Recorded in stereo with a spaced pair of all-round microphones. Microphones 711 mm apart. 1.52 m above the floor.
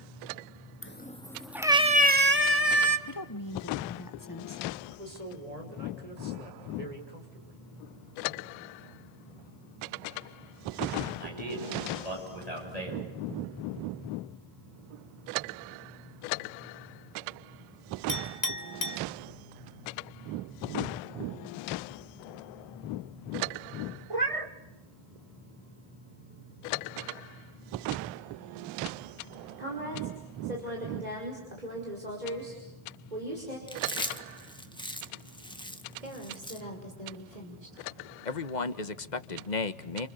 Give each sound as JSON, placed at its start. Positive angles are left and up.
{"t": 0.8, "sound": "a cat meowing", "side_deg": 20, "distance_m": 1.0}
{"t": 3.1, "sound": "a woman speaking", "side_deg": 30, "distance_m": 1.3}
{"t": 4.9, "sound": "a man speaking", "side_deg": -60, "distance_m": 6.0}
{"t": 11.2, "sound": "a man speaking", "side_deg": -60, "distance_m": 9.5}
{"t": 18.1, "sound": "a clink", "side_deg": 70, "distance_m": 2.0}
{"t": 24.1, "sound": "a cat meowing", "side_deg": -50, "distance_m": 1.5}
{"t": 29.6, "sound": "a woman speaking", "side_deg": -75, "distance_m": 5.5}
{"t": 33.7, "sound": "chewing", "side_deg": 5, "distance_m": 1.7}
{"t": 36.0, "sound": "a woman speaking", "side_deg": -60, "distance_m": 6.5}
{"t": 38.2, "sound": "a man speaking", "side_deg": 80, "distance_m": 1.5}